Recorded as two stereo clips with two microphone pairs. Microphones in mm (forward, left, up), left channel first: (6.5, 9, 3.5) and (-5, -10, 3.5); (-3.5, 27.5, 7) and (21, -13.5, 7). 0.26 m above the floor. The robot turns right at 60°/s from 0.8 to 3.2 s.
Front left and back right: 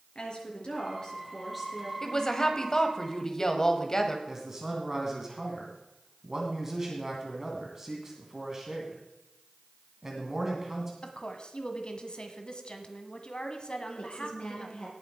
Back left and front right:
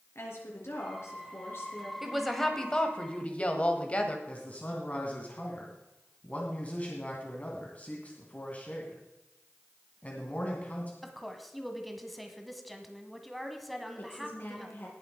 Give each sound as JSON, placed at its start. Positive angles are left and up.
{"t": 0.1, "sound": "a woman speaking", "azimuth_deg": 105, "distance_m": 4.0}
{"t": 2.0, "sound": "a woman speaking", "azimuth_deg": 20, "distance_m": 1.6}
{"t": 4.3, "sound": "a man speaking", "azimuth_deg": 175, "distance_m": 2.5}
{"t": 11.0, "sound": "a woman speaking", "azimuth_deg": 35, "distance_m": 1.6}
{"t": 14.0, "sound": "a woman speaking", "azimuth_deg": 85, "distance_m": 5.0}